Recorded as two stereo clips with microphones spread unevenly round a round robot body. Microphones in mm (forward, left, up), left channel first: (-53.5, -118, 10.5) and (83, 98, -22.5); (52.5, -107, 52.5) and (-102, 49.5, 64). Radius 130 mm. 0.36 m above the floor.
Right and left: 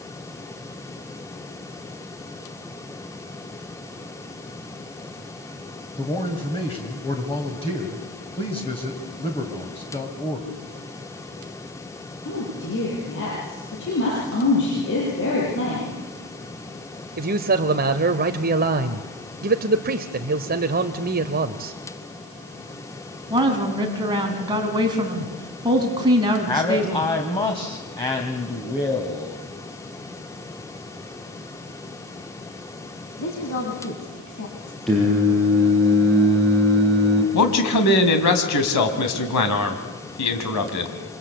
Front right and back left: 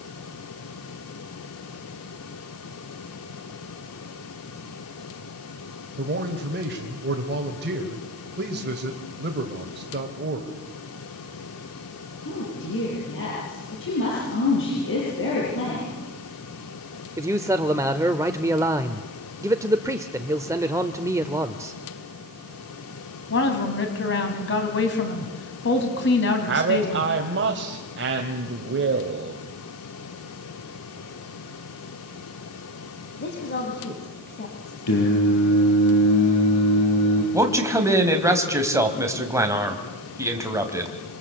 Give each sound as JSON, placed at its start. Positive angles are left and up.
{"t": 6.0, "sound": "a man speaking", "azimuth_deg": 165, "distance_m": 2.5}
{"t": 12.2, "sound": "a woman speaking", "azimuth_deg": -75, "distance_m": 8.5}
{"t": 17.2, "sound": "a man speaking", "azimuth_deg": 60, "distance_m": 1.2}
{"t": 23.3, "sound": "a woman speaking", "azimuth_deg": -15, "distance_m": 4.0}
{"t": 26.5, "sound": "a man speaking", "azimuth_deg": 160, "distance_m": 2.0}
{"t": 33.2, "sound": "a woman speaking", "azimuth_deg": -80, "distance_m": 3.5}
{"t": 34.9, "sound": "singing", "azimuth_deg": -35, "distance_m": 7.0}
{"t": 37.3, "sound": "a man speaking", "azimuth_deg": -150, "distance_m": 3.0}